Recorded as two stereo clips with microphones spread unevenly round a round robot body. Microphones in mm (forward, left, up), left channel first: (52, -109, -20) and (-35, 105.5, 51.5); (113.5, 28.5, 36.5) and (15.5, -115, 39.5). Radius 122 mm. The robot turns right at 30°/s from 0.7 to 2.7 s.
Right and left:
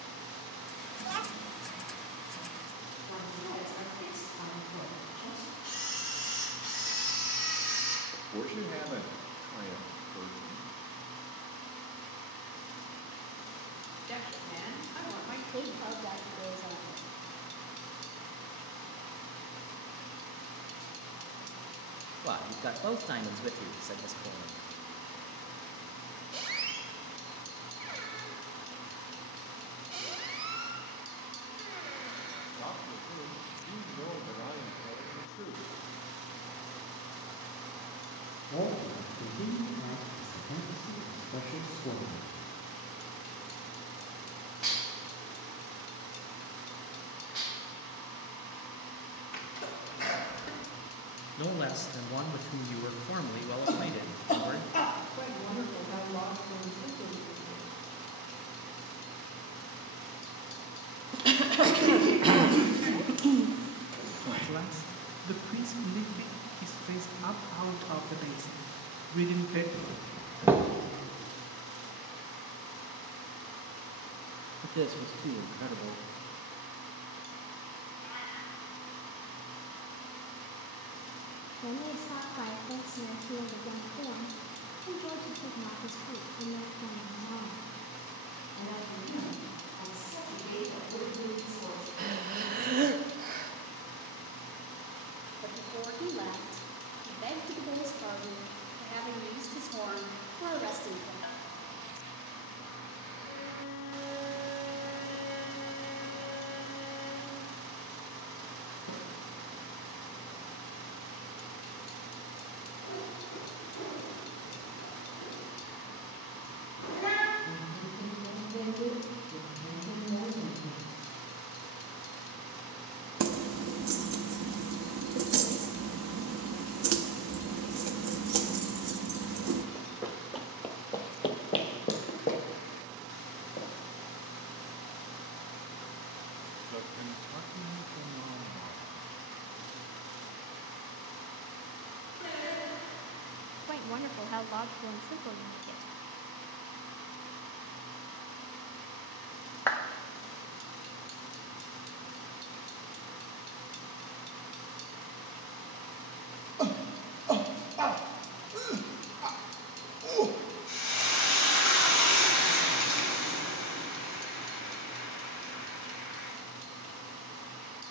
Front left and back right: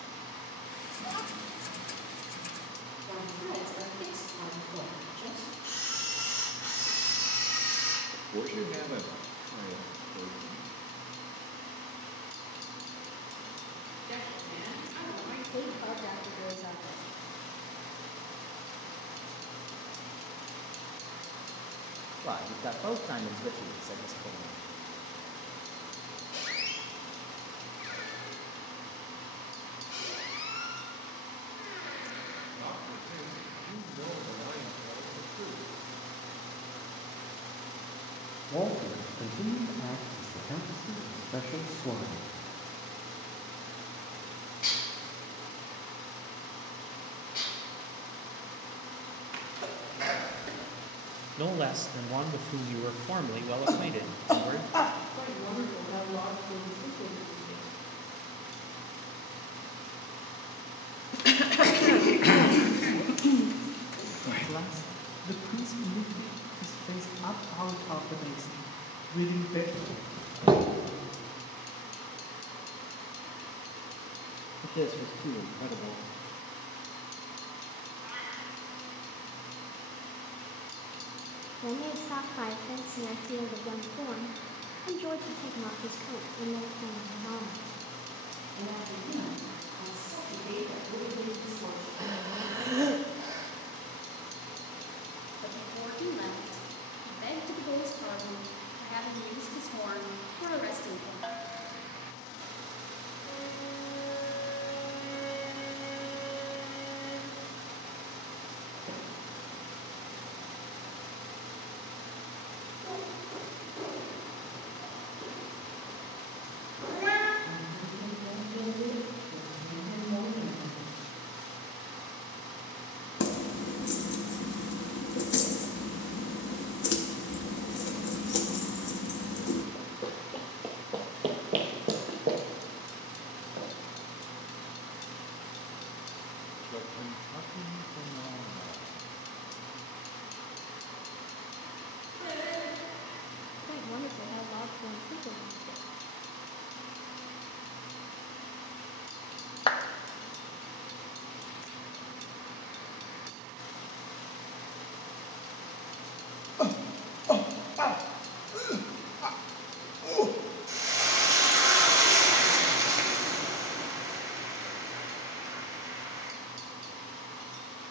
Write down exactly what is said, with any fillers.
博士 have a higher protein. Definitely, man. I want my cake carved after goes on it. Well, you've got both diamonds with you, said Miss Coleman. Doctor thinks you know that I am telling the truth. Walter continued to act as the faculty's special scribe. No less than one with whom you were formerly well acquainted, Edward. Quite wonderful how law school associated with you. At last, the priest lifted his face up out of the basin, breathing bitterly. But this was too incredible. Then they stopped by a fenced near field of young corn, and George had taken off his coat and laid it down on his arm. Imagine him on such a gait that would have made his fortune. But before he left, he begged the boy's pardon for having used his horn for a resting place. The Kentucky phenomenon. Quite wonderful how logical and simple you make it.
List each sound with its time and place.
1.0 s a child speaking: 105° left, 0.6 m; by 1.5 s 125° left, 0.6 m
3.1 s a woman speaking: 70° right, 4 m
5.6 s a camera shutter: 20° right, 2.5 m
8.1 s a man speaking: 155° right, 1.1 m
14.1 s a woman speaking: 155° right, 2.5 m
15.5 s a woman speaking: 40° left, 1.1 m
22.2 s a man speaking: 165° left, 0.6 m
26.3 s a squeak: 50° left, 1.2 m
32.6 s a man speaking: 125° right, 1.3 m
38.5 s a man speaking: 20° right, 1.1 m
44.6 s dishes clattering: 20° left, 3.5 m
49.3 s a sneeze: 110° right, 2.5 m
51.4 s a man speaking: 85° right, 0.8 m
53.7 s a shout: 15° right, 1.3 m
55.2 s a woman speaking: 5° left, 3.5 m
61.1 s throat clearing: 35° left, 0.7 m
64.4 s a man speaking: 105° left, 0.9 m
69.7 s a doorbell: 140° right, 0.8 m
74.6 s a man speaking: 75° left, 0.6 m
78.0 s a cat meowing: 45° right, 2.5 m
81.6 s a woman speaking: 20° right, 0.9 m
88.5 s a woman speaking: 115° right, 3.5 m
92.0 s breathing: 170° left, 0.6 m
95.4 s a woman speaking: 45° left, 1.5 m
101.2 s a bell: 35° right, 0.6 m
103.2 s a violin: 5° right, 2.5 m
108.9 s a snare drum: 80° right, 3.5 m
112.8 s a cat meowing: 50° right, 3.5 m
117.4 s a woman speaking: 150° right, 5 m
123.2 s keys jangling: 75° left, 0.7 m
129.8 s running footsteps: 90° left, 0.9 m; by 133.7 s 130° right, 1.9 m
136.7 s a man speaking: 90° left, 0.7 m
142.2 s singing: 80° right, 5 m
143.7 s a woman speaking: 110° left, 0.6 m
149.7 s a clap: straight ahead, 0.9 m
156.6 s a shout: 10° left, 0.9 m
160.7 s frying: 55° right, 2 m